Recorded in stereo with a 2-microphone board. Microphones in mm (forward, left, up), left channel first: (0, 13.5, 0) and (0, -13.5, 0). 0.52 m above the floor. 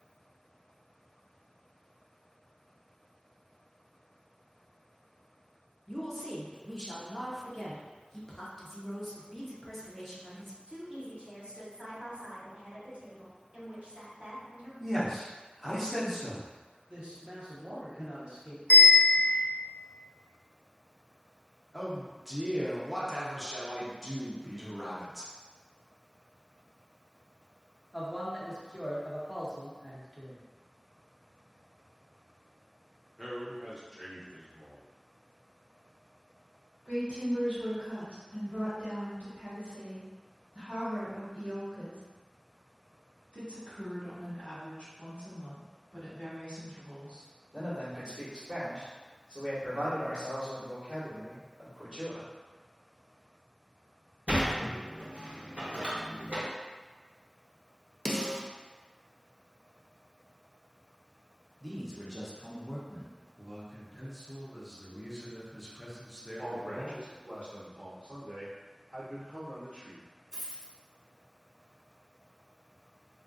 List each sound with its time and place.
5.9 s a woman speaking: 15° left (ahead or behind), 0.7 m
10.7 s a woman speaking: 55° right (ahead or behind), 1.5 m
14.8 s a man speaking: 5° left (ahead or behind), 0.9 m
16.9 s a man speaking: 35° right (ahead or behind), 0.9 m
18.7 s a bell: 45° left (ahead or behind), 0.5 m
21.7 s a man speaking: 10° left (ahead or behind), 0.6 m
27.9 s a man speaking: 20° left (ahead or behind), 0.6 m
33.2 s a man speaking: 20° right (ahead or behind), 0.8 m
36.9 s a woman speaking: 50° right (ahead or behind), 1.6 m
43.3 s a woman speaking: 45° left (ahead or behind), 1.2 m
47.5 s a man speaking: 35° right (ahead or behind), 1.5 m
54.3 s a sliding door: 45° right (ahead or behind), 0.7 m
58.0 s a snare drum: 5° right (ahead or behind), 0.6 m
61.6 s a man speaking: 10° left (ahead or behind), 0.7 m
63.4 s a man speaking: 10° left (ahead or behind), 0.8 m
66.4 s a man speaking: 25° left (ahead or behind), 1.0 m
70.3 s a dropped coin: 10° right (ahead or behind), 1.0 m